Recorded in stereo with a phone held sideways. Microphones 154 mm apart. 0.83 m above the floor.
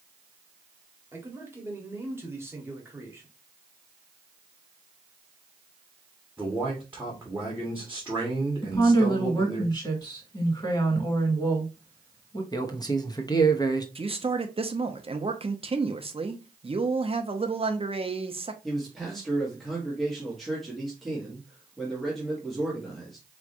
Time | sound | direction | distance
1.1 | a man speaking | 15° right (ahead or behind) | 1.5 m
6.4 | a man speaking | 10° right (ahead or behind) | 1.5 m
8.6 | a woman speaking | 25° left (ahead or behind) | 1.9 m
12.5 | a man speaking | 25° left (ahead or behind) | 0.8 m
13.9 | a man speaking | 40° right (ahead or behind) | 0.7 m
18.6 | a man speaking | centre (ahead or behind) | 1.5 m